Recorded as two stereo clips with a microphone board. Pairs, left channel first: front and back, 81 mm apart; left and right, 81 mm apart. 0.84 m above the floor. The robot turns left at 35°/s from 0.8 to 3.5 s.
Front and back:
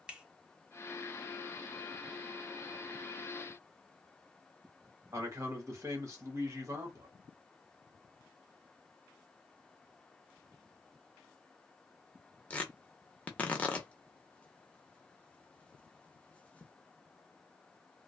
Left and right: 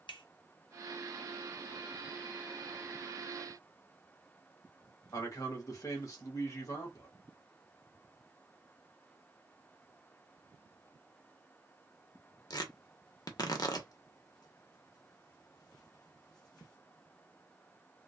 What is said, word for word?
On account of the famous Luigi Vampa.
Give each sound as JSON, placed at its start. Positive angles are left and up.
{"t": 0.1, "sound": "a finger snap", "azimuth_deg": 100, "distance_m": 0.7}
{"t": 5.1, "sound": "a man speaking", "azimuth_deg": 130, "distance_m": 1.3}
{"t": 12.5, "sound": "tearing paper", "azimuth_deg": 70, "distance_m": 0.7}